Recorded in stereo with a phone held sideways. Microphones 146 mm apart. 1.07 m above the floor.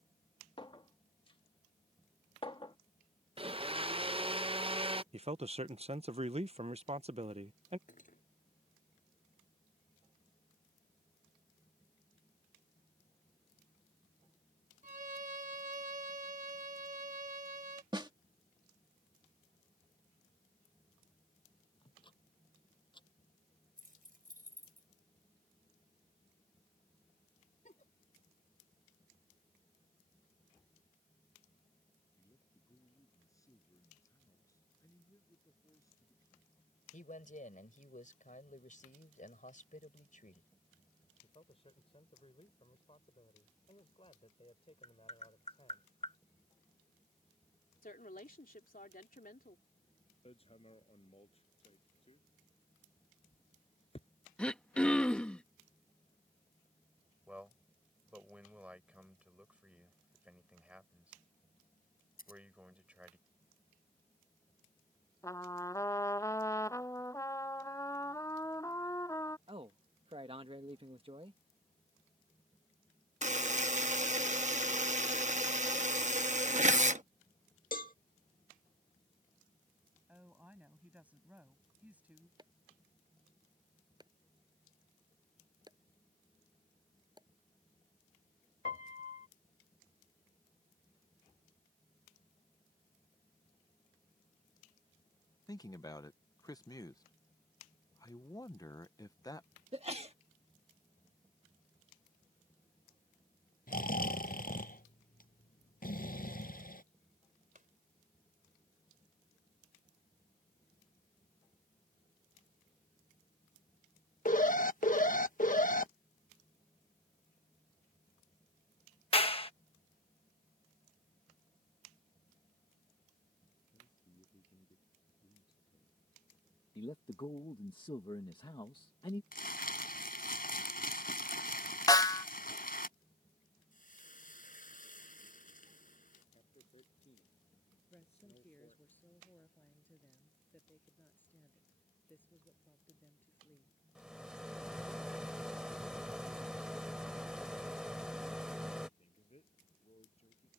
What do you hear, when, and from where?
0.6 s a clink: 35° left (ahead or behind)
3.4 s a blender: 40° right (ahead or behind)
5.1 s a man speaking: 45° right (ahead or behind)
7.9 s cutlery clinking: 60° left (ahead or behind)
14.8 s a violin: 60° right (ahead or behind)
17.9 s a snare drum: 30° right (ahead or behind)
21.8 s ticking: 35° left (ahead or behind)
23.8 s keys jangling: 75° right (ahead or behind)
27.6 s a giggle: 55° left (ahead or behind)
32.2 s a man speaking: 20° left (ahead or behind)
36.9 s a man speaking: 60° left (ahead or behind)
41.2 s a man speaking: 40° left (ahead or behind)
44.8 s tapping: 45° left (ahead or behind)
47.8 s a woman speaking: 75° left (ahead or behind)
50.2 s hammering: 40° left (ahead or behind)
54.4 s throat clearing: 5° left (ahead or behind)
57.3 s a man speaking: 10° right (ahead or behind)
62.2 s scissors: 85° left
65.2 s a trumpet: 20° left (ahead or behind)
69.5 s a man speaking: 40° right (ahead or behind)
73.2 s a buzzer: 55° right (ahead or behind)
77.7 s a cowbell: 75° left (ahead or behind)
80.1 s a woman speaking: 10° right (ahead or behind)
82.4 s chopping: 30° right (ahead or behind)
88.7 s a piano: 55° left (ahead or behind)
95.5 s a man speaking: 25° left (ahead or behind)
99.7 s a sneeze: 45° right (ahead or behind)
103.7 s snoring: 80° left
107.5 s a pop: 65° right (ahead or behind)
114.2 s an alarm: 65° left (ahead or behind)
119.1 s a clap: 40° left (ahead or behind)
123.7 s a man speaking: 30° left (ahead or behind)
126.8 s a man speaking: 30° left (ahead or behind)
129.3 s crumpling: 85° left
131.9 s a snare drum: 25° left (ahead or behind)
133.7 s frying: 65° left (ahead or behind)
136.3 s a man speaking: 45° left (ahead or behind)
137.9 s a woman speaking: 10° left (ahead or behind)
143.9 s a rattle: 5° right (ahead or behind)
149.0 s a man speaking: 45° left (ahead or behind)